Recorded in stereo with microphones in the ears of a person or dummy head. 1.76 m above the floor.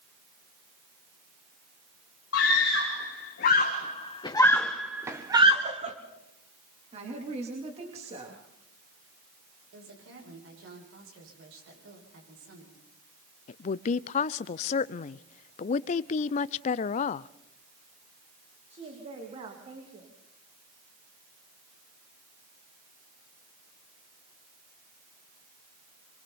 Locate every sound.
2.3 s a scream: 80° left, 1.9 m; by 6.0 s 35° right (ahead or behind), 1.4 m
6.9 s a woman speaking: 40° right (ahead or behind), 3.5 m
9.7 s a woman speaking: 85° right, 8 m
13.5 s a woman speaking: 45° left (ahead or behind), 0.5 m
18.7 s a woman speaking: 35° right (ahead or behind), 3 m